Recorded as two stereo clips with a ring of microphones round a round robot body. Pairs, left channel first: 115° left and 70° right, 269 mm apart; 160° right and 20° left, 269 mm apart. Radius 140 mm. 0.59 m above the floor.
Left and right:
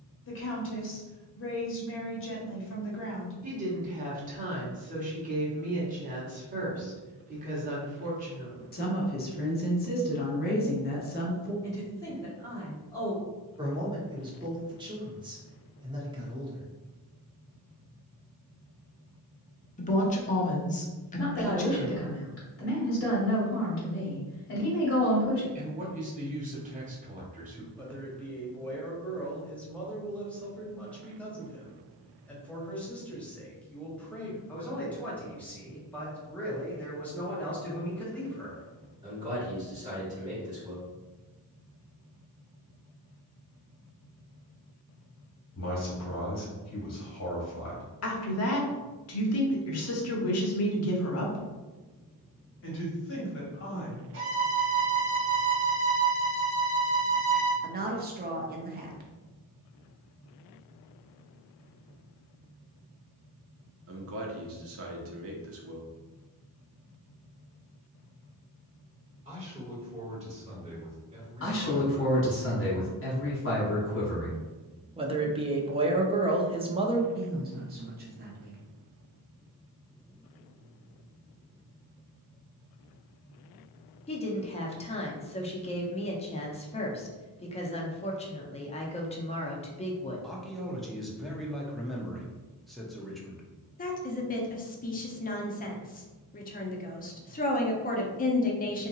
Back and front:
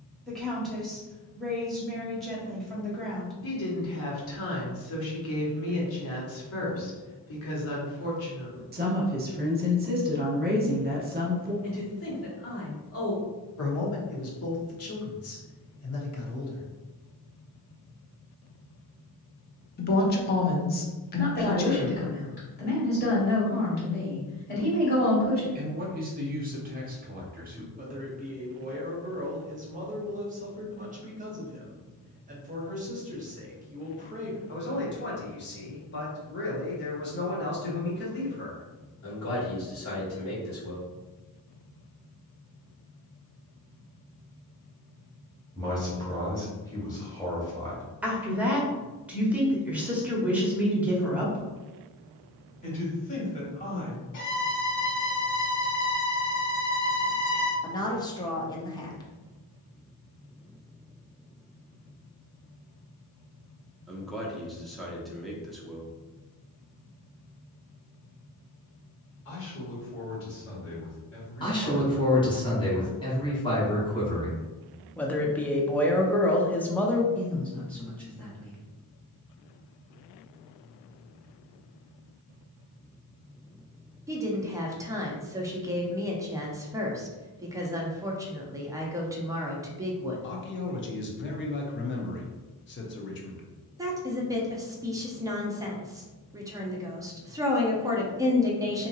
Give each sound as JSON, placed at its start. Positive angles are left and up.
{"t": 0.3, "sound": "a woman speaking", "azimuth_deg": 115, "distance_m": 1.4}
{"t": 3.4, "sound": "a woman speaking", "azimuth_deg": -125, "distance_m": 1.4}
{"t": 8.7, "sound": "a woman speaking", "azimuth_deg": 70, "distance_m": 1.0}
{"t": 11.6, "sound": "a man speaking", "azimuth_deg": -170, "distance_m": 1.8}
{"t": 13.6, "sound": "a man speaking", "azimuth_deg": -140, "distance_m": 1.1}
{"t": 19.8, "sound": "a woman speaking", "azimuth_deg": 165, "distance_m": 0.8}
{"t": 21.2, "sound": "a woman speaking", "azimuth_deg": 160, "distance_m": 1.6}
{"t": 25.6, "sound": "a man speaking", "azimuth_deg": -20, "distance_m": 1.4}
{"t": 27.8, "sound": "a man speaking", "azimuth_deg": 35, "distance_m": 1.2}
{"t": 34.5, "sound": "a man speaking", "azimuth_deg": -165, "distance_m": 1.0}
{"t": 39.0, "sound": "a man speaking", "azimuth_deg": -145, "distance_m": 1.8}
{"t": 45.5, "sound": "a man speaking", "azimuth_deg": 125, "distance_m": 1.5}
{"t": 48.0, "sound": "a woman speaking", "azimuth_deg": 105, "distance_m": 0.9}
{"t": 52.6, "sound": "a man speaking", "azimuth_deg": 145, "distance_m": 1.5}
{"t": 54.1, "sound": "a violin", "azimuth_deg": -110, "distance_m": 1.1}
{"t": 57.6, "sound": "a woman speaking", "azimuth_deg": -90, "distance_m": 0.7}
{"t": 63.9, "sound": "a man speaking", "azimuth_deg": -70, "distance_m": 0.9}
{"t": 69.2, "sound": "a man speaking", "azimuth_deg": -130, "distance_m": 1.8}
{"t": 71.4, "sound": "a man speaking", "azimuth_deg": 135, "distance_m": 1.7}
{"t": 75.0, "sound": "a man speaking", "azimuth_deg": -85, "distance_m": 0.5}
{"t": 77.1, "sound": "a man speaking", "azimuth_deg": -75, "distance_m": 0.9}
{"t": 84.1, "sound": "a woman speaking", "azimuth_deg": 85, "distance_m": 0.7}
{"t": 90.2, "sound": "a man speaking", "azimuth_deg": -160, "distance_m": 0.8}
{"t": 93.8, "sound": "a woman speaking", "azimuth_deg": 90, "distance_m": 0.7}